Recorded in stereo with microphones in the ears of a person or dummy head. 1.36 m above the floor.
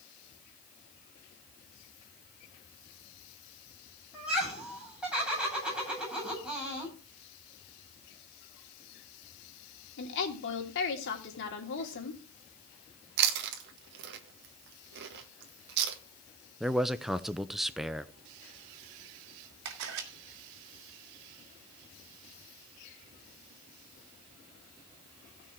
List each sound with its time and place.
4.1 s laughter: 5° right (ahead or behind), 10 m
10.0 s a woman speaking: 65° left (ahead or behind), 3 m
13.2 s chewing: 60° right (ahead or behind), 1.6 m
16.6 s a man speaking: centre (ahead or behind), 0.7 m
19.6 s a camera shutter: 75° right (ahead or behind), 2.5 m